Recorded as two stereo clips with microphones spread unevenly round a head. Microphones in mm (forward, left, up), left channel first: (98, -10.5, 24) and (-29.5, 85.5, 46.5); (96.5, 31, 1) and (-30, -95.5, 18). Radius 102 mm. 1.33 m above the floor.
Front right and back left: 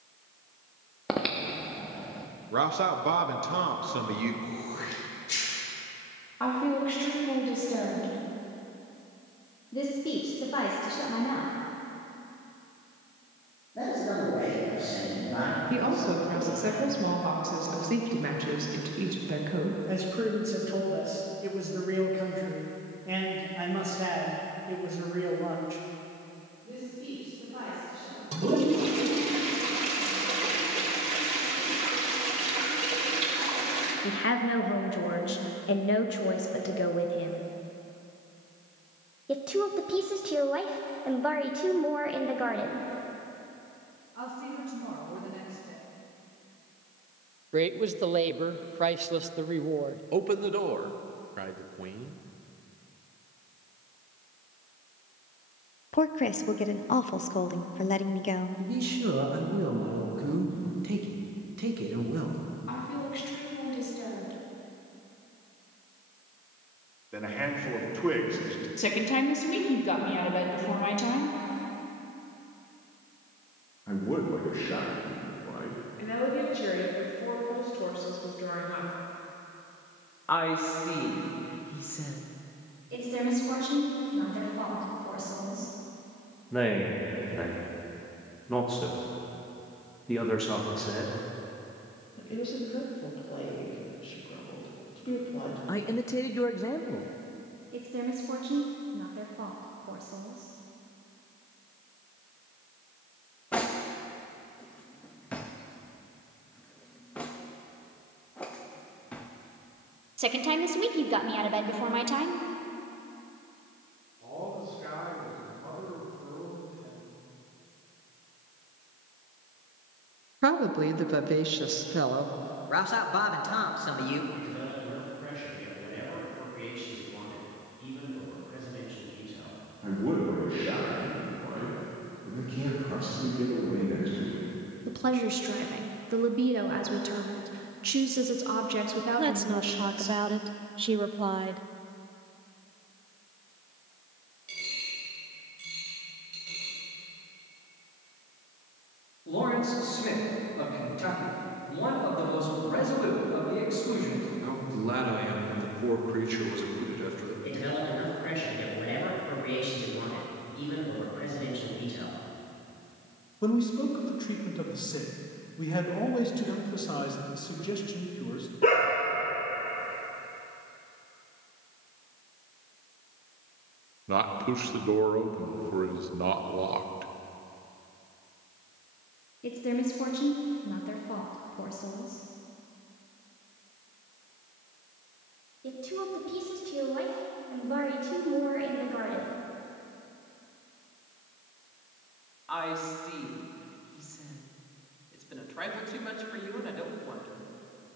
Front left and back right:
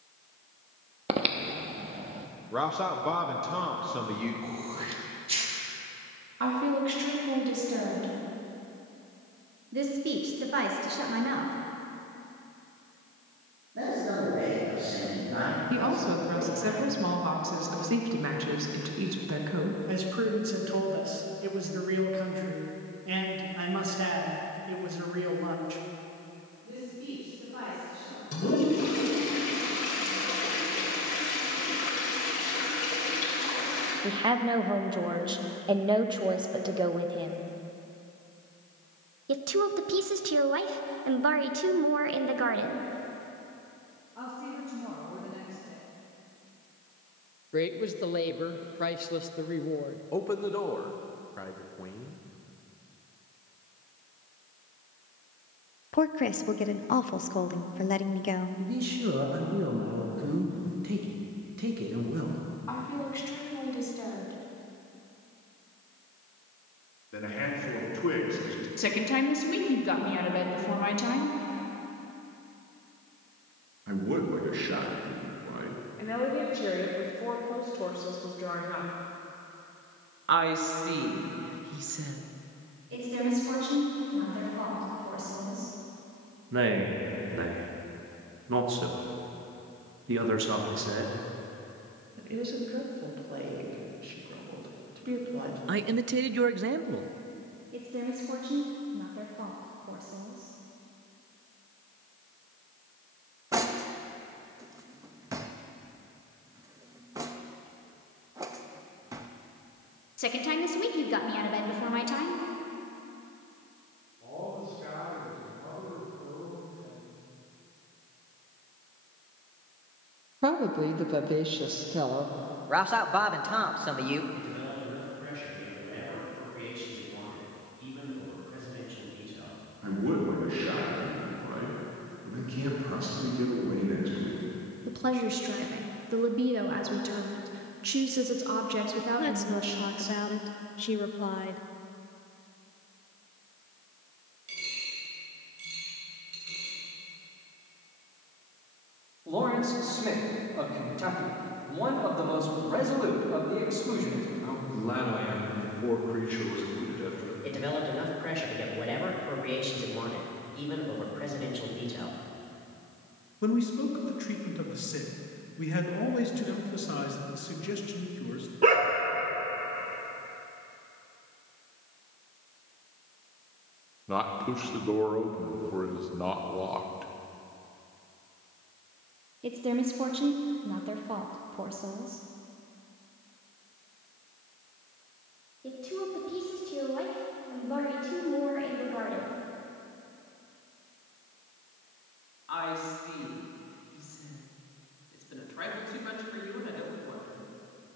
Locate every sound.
1.1 s breathing: 135° right, 0.8 m
2.5 s a man speaking: 135° left, 0.8 m
4.4 s throat clearing: 80° right, 1.8 m
6.4 s a woman speaking: 120° right, 3 m
9.7 s a woman speaking: 105° right, 1.1 m
13.8 s a man speaking: 115° right, 4 m
15.7 s a woman speaking: 170° right, 1.2 m
19.9 s a man speaking: 140° right, 1.7 m
26.6 s a woman speaking: 150° right, 4 m
28.3 s a toilet flushing: 95° left, 3 m
34.0 s a woman speaking: 70° right, 1.0 m
39.3 s a woman speaking: 135° right, 0.7 m
44.1 s a woman speaking: 145° left, 1.8 m
47.5 s a woman speaking: 95° left, 0.5 m
50.1 s a man speaking: 115° left, 0.7 m
55.9 s a woman speaking: straight ahead, 0.6 m
58.6 s a man speaking: straight behind, 1.4 m
62.7 s a woman speaking: 30° right, 4 m
67.1 s a man speaking: 65° left, 2.5 m
68.8 s a woman speaking: 10° left, 1.9 m
73.9 s a man speaking: 115° right, 1.4 m
76.0 s a woman speaking: 25° right, 1.6 m
80.3 s a woman speaking: 115° right, 1.2 m
82.9 s a woman speaking: 170° right, 6 m
86.5 s a man speaking: 125° right, 1.2 m
92.2 s a woman speaking: 100° right, 2.5 m
95.7 s a man speaking: 110° right, 0.5 m
97.7 s a woman speaking: 175° left, 0.8 m
103.5 s cutlery clinking: 130° right, 0.6 m
110.2 s a woman speaking: 90° left, 1.1 m
114.2 s a man speaking: 175° right, 4 m
120.4 s a woman speaking: 160° left, 0.6 m
122.7 s a man speaking: 55° right, 1.0 m
124.3 s a man speaking: 130° right, 5.5 m
129.8 s a man speaking: 155° right, 2 m
134.9 s a woman speaking: straight behind, 0.7 m
139.2 s a woman speaking: 85° left, 0.5 m
144.5 s a dropped coin: 165° right, 3 m
149.3 s a man speaking: 65° right, 3.5 m
154.4 s a man speaking: 125° left, 2 m
157.4 s a man speaking: 45° right, 4.5 m
163.4 s a man speaking: 25° left, 1.9 m
168.6 s a dog barking: 95° right, 1.7 m
174.1 s a man speaking: 135° left, 0.9 m
179.4 s a woman speaking: 75° right, 0.7 m
185.6 s a woman speaking: 130° left, 3 m
192.5 s a woman speaking: 55° left, 3 m